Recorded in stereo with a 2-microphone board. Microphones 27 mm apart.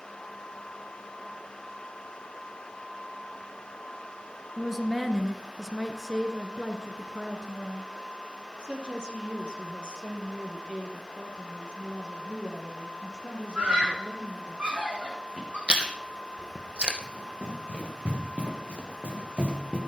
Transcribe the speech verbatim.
There was a man in it, as might save or blight of the quiet tomorrow. Such as he is who has so near the age of faltering no longer who I am, and stumbles out at looking at it.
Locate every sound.
4.6 s a woman speaking: 10° right (ahead or behind), 1.9 m; by 7.9 s 35° left (ahead or behind), 2 m
8.6 s a woman speaking: 35° right (ahead or behind), 3 m
13.6 s a scream: 45° right (ahead or behind), 8 m
15.7 s chewing: 45° right (ahead or behind), 2.5 m
17.0 s running footsteps: 65° right (ahead or behind), 5 m; by 19.8 s 50° right (ahead or behind), 4.5 m